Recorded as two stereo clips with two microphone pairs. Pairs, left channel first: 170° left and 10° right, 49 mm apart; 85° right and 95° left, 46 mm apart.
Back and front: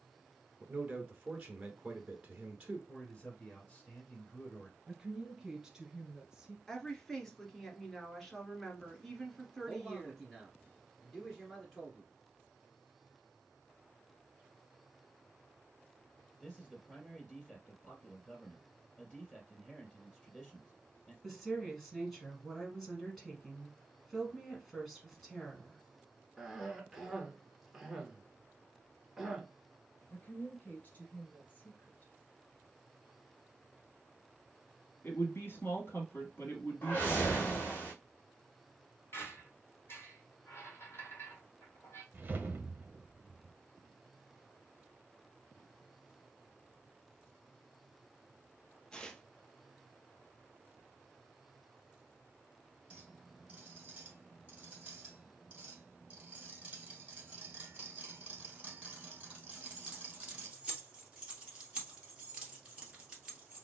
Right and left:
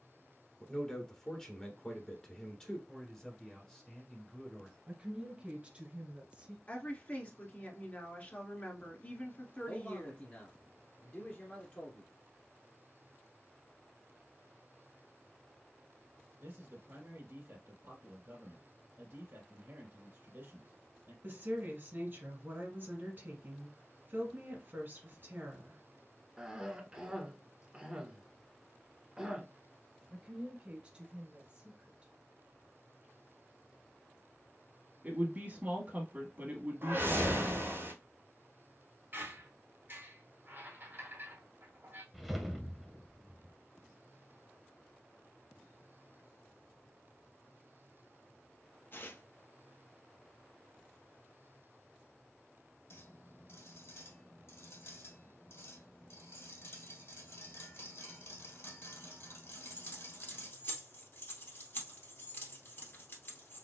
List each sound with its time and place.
0.6 s a man speaking: 45° right, 1.1 m
2.9 s a man speaking: 155° right, 1.5 m
4.9 s a woman speaking: 60° left, 1.3 m
6.7 s a woman speaking: 110° right, 1.3 m
9.7 s a man speaking: 100° right, 1.8 m
16.4 s a man speaking: 110° left, 2 m
21.2 s a woman speaking: 85° left, 2.5 m
26.4 s a cough: 70° left, 1.1 m
30.1 s a woman speaking: 150° left, 1.6 m
35.0 s a woman speaking: 140° left, 1.8 m
36.8 s a whoosh: 125° left, 1.8 m
39.1 s a squeak: 135° left, 1.2 m
42.1 s a whoosh: 5° left, 0.9 m
48.9 s tearing paper: 120° right, 0.7 m
52.9 s a clink: 75° right, 2 m
59.5 s keys jangling: 80° right, 1.5 m